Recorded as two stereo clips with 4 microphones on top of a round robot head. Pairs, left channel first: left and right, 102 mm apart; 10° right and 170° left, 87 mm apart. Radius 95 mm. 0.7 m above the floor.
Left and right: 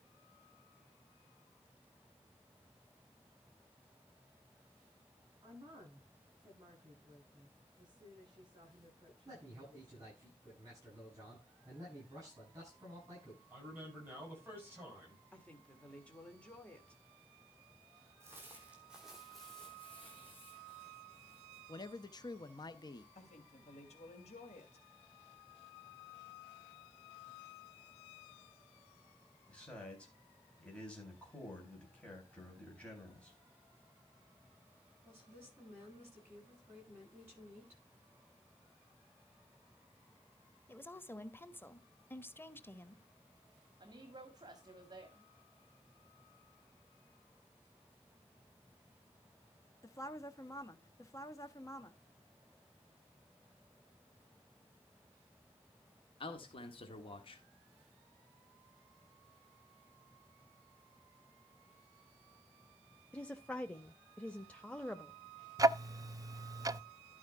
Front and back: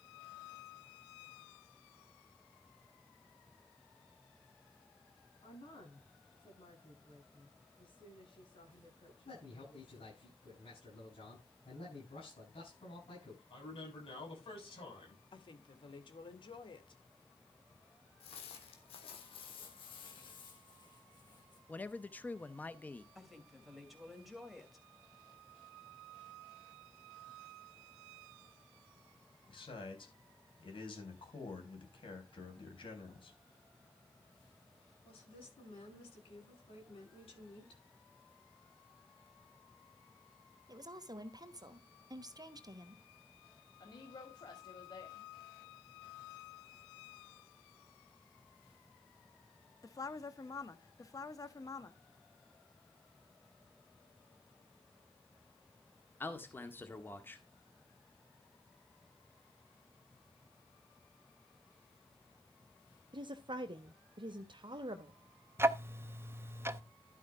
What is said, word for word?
Armand, said Marguerite brightly, as soon as she saw him approaching. Let me help each of thy feet quick, Master Littlejohn, and let me brush the dust from off thy coat. I remember now the first time. I think the village will enjoy it. Whatever the true one might be. I think the village will enjoy it. Besides, it is in accord with the character of their generals. Was this the man Mister Gilverthwaite meant me to meet? It was also in pencil, and strange to him. A Negro Trusty was there. The flowers are for Mama. The flowers are for Mama. Alice glanced at her watch. It is a Friday. It is intolerable.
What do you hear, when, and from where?
5.4 s a woman speaking: 40° right, 8.5 m
9.2 s a man speaking: 25° right, 8 m
13.5 s a man speaking: 20° right, 7 m
15.3 s a woman speaking: 10° left, 2 m
18.2 s footsteps: 20° right, 1.7 m; by 21.6 s 25° left, 3 m
21.7 s a man speaking: 60° left, 0.8 m
23.1 s a woman speaking: 80° left, 3 m
29.5 s a man speaking: 10° left, 4 m
35.0 s a woman speaking: 20° right, 9.5 m
40.7 s a woman speaking: 155° left, 1.2 m
43.8 s a woman speaking: 40° right, 1.6 m
49.8 s a woman speaking: 35° left, 1.2 m
56.2 s a man speaking: 55° left, 1.5 m
63.1 s a woman speaking: 165° left, 0.8 m
65.6 s ticking: 135° right, 0.6 m